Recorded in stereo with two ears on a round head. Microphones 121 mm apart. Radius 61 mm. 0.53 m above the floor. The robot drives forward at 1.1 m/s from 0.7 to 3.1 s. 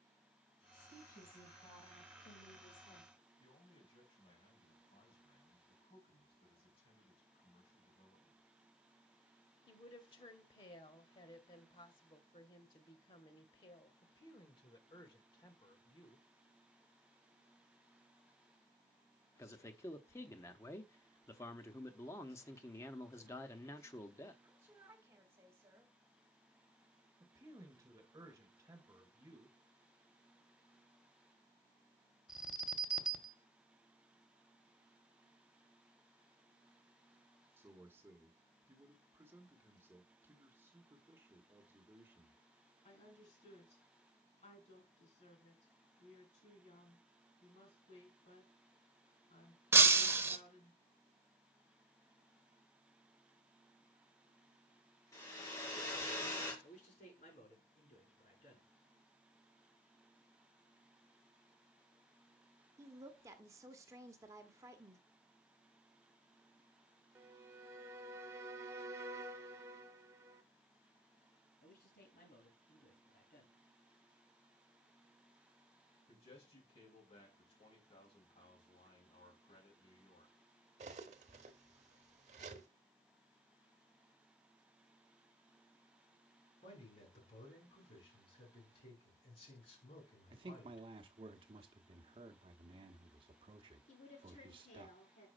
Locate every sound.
0.7 s a woman speaking: 35° left (ahead or behind), 3 m; by 3.1 s 70° left (ahead or behind), 2.0 m
3.4 s a man speaking: 40° left (ahead or behind), 3.5 m
9.7 s a woman speaking: 35° left (ahead or behind), 1.2 m
14.0 s a man speaking: 35° left (ahead or behind), 1.6 m
19.4 s a man speaking: 20° left (ahead or behind), 0.7 m
24.4 s a woman speaking: 20° right (ahead or behind), 2 m
27.2 s a man speaking: 25° right (ahead or behind), 2.5 m
32.3 s an alarm: 5° right (ahead or behind), 0.8 m
37.6 s a man speaking: 20° right (ahead or behind), 1.4 m
42.9 s a woman speaking: 50° left (ahead or behind), 4 m
49.7 s breaking glass: 20° right (ahead or behind), 0.7 m
55.1 s a hair dryer: 25° left (ahead or behind), 3 m
56.6 s a man speaking: 65° left (ahead or behind), 5 m
62.8 s a woman speaking: 25° right (ahead or behind), 1.0 m
67.2 s a violin: 20° right (ahead or behind), 0.6 m
71.6 s a man speaking: 75° left (ahead or behind), 4.5 m
76.1 s a man speaking: 45° left (ahead or behind), 4 m
80.8 s cutlery clinking: 50° right (ahead or behind), 0.9 m
86.6 s a man speaking: 45° left (ahead or behind), 5 m
90.3 s a man speaking: 40° right (ahead or behind), 0.9 m
93.9 s a woman speaking: 60° left (ahead or behind), 5.5 m